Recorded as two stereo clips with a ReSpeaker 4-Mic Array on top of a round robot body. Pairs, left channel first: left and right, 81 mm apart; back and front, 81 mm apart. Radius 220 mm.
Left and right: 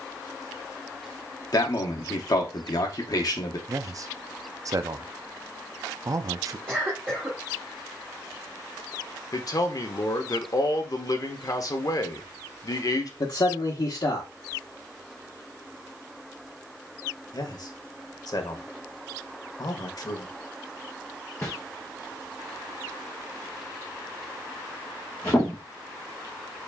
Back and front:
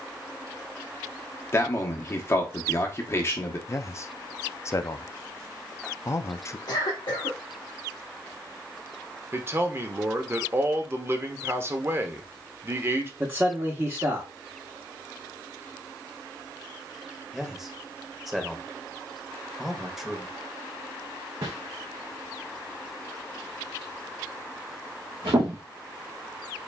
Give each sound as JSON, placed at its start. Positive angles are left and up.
{"t": 1.5, "sound": "a man speaking", "azimuth_deg": 125, "distance_m": 0.9}
{"t": 3.7, "sound": "a man speaking", "azimuth_deg": -130, "distance_m": 0.5}
{"t": 6.7, "sound": "a cough", "azimuth_deg": -155, "distance_m": 1.3}
{"t": 9.3, "sound": "a man speaking", "azimuth_deg": 55, "distance_m": 1.0}
{"t": 13.2, "sound": "a man speaking", "azimuth_deg": 65, "distance_m": 1.0}
{"t": 17.3, "sound": "a man speaking", "azimuth_deg": 85, "distance_m": 1.1}
{"t": 21.4, "sound": "a whoosh", "azimuth_deg": 30, "distance_m": 0.5}